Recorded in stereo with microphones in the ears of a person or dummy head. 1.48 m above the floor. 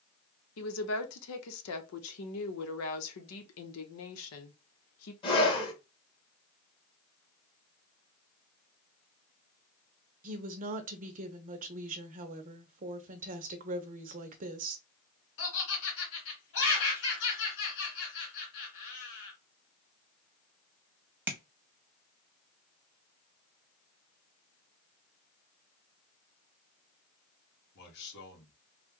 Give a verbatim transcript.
He was about to take a step which he knew would arouse her deep indignation. He He was not to be given much leisure, however, for fantastic reveries like this. My son,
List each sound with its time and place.
0.6 s a woman speaking: 75° left (ahead or behind), 0.9 m
5.2 s a scream: 25° left (ahead or behind), 1.5 m
10.2 s a woman speaking: 40° right (ahead or behind), 0.7 m
15.4 s laughter: 65° left (ahead or behind), 2.5 m
21.3 s tapping: 10° right (ahead or behind), 0.6 m
27.7 s a man speaking: 60° left (ahead or behind), 1.5 m